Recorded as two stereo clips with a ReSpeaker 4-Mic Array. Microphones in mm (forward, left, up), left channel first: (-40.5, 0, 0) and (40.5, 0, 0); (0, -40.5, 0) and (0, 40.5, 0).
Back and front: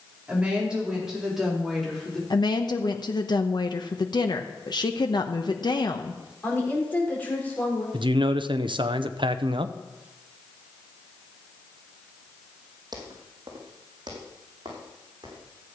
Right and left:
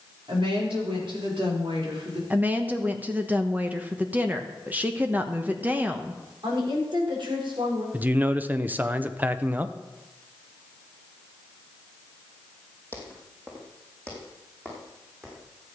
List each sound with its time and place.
0.3 s a woman speaking: 75° left, 4.5 m; by 2.2 s 95° left, 4 m
2.3 s a woman speaking: 160° left, 0.9 m
6.4 s a woman speaking: 110° left, 4.5 m
7.9 s a man speaking: 20° left, 0.7 m
12.9 s footsteps: 35° left, 3 m; by 15.8 s 25° left, 6 m